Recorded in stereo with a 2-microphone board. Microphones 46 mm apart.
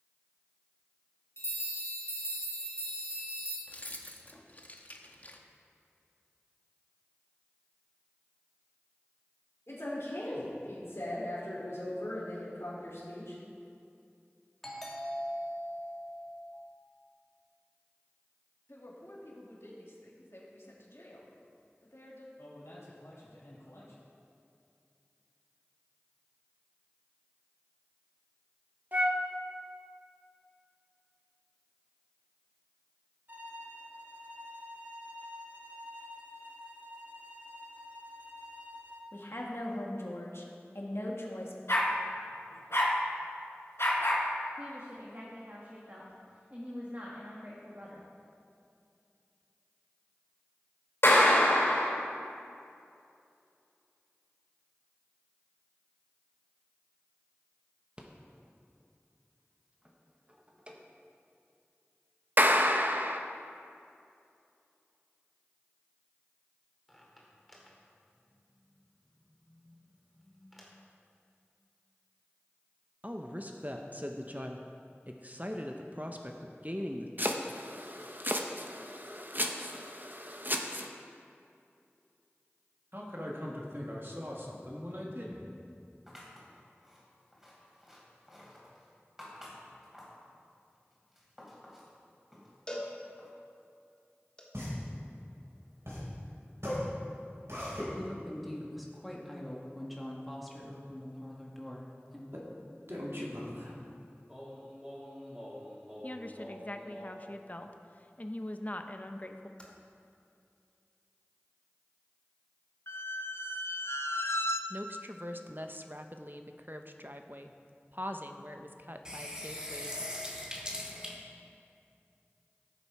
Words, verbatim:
It's uncanny, Pete said after it was over and they had caught their speech. If it were poor people who did these things, they would be sent to jail. But they're just. But when that's a collection to end collection. We have no home, George, and no choice. He understood exactly how she felt, and he was not an ungrateful brother. "I'll risk that," said the child, excited at the prospect of gaining the... How could I come to think I saw something when I didn't? Indeed, it was quite idle when John Foster opened the parlor door and... But don't you love that? He understood exactly how she had felt, and he was not an ungrateful... Noakes traversed less rapidly the curved driveway, pausing where it was cut by a safe grade.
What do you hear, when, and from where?
1.4 s a bell: 75° left (ahead or behind), 2.5 m
3.7 s keys jangling: 35° left (ahead or behind), 0.9 m
9.7 s a woman speaking: 75° left (ahead or behind), 3 m
14.6 s a doorbell: 5° left (ahead or behind), 2 m
18.7 s a woman speaking: 65° left (ahead or behind), 2.0 m
22.4 s a man speaking: 80° left, 4 m
28.9 s a flute: 45° right (ahead or behind), 0.8 m
33.3 s a violin: 45° right (ahead or behind), 1.4 m
39.1 s a woman speaking: 65° left (ahead or behind), 1.7 m
41.7 s a dog barking: 65° left (ahead or behind), 3 m
44.6 s a woman speaking: 45° right (ahead or behind), 1.4 m
51.0 s a clap: 60° left (ahead or behind), 3 m
58.0 s a rattle: 25° right (ahead or behind), 1.1 m
62.4 s a clap: 45° right (ahead or behind), 0.7 m
66.9 s a squeak: 5° right (ahead or behind), 1.9 m
73.0 s a woman speaking: 35° right (ahead or behind), 0.7 m
77.2 s chopping: 45° right (ahead or behind), 0.7 m
82.9 s a man speaking: 55° right (ahead or behind), 1.6 m
86.1 s scissors: 10° right (ahead or behind), 2.5 m
92.7 s a cowbell: 20° left (ahead or behind), 1.7 m
94.5 s a pop: 75° right (ahead or behind), 4.5 m
98.0 s a woman speaking: centre (ahead or behind), 1.7 m
102.3 s a man speaking: 60° right (ahead or behind), 2.5 m
104.3 s singing: 20° right (ahead or behind), 2.5 m
106.0 s a woman speaking: 35° left (ahead or behind), 0.6 m
109.6 s typing on a keyboard: 25° left (ahead or behind), 1.6 m
112.9 s a squeak: 65° left (ahead or behind), 0.5 m
114.7 s a woman speaking: 45° right (ahead or behind), 0.6 m
119.0 s a running tap: 15° right (ahead or behind), 1.5 m